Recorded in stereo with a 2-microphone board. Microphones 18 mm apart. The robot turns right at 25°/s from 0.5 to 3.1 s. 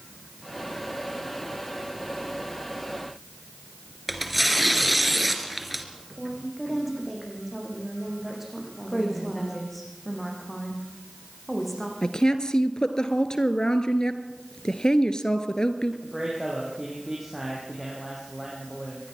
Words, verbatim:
Well, you go down to the bakery and tell them you remember it's one thing. Remarked Klein. Oh, it's not. I can't see you put the halter around your neck to hang yourself without do. Brave fellow, Pete. Beach time, we can't last to lighten the balloon.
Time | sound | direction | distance
4.1 | tearing paper | centre (ahead or behind) | 1.8 m
6.2 | a woman speaking | 15° right (ahead or behind) | 7 m
8.9 | a woman speaking | 5° left (ahead or behind) | 7 m
12.0 | a woman speaking | 45° left (ahead or behind) | 1.5 m
16.0 | a man speaking | centre (ahead or behind) | 4.5 m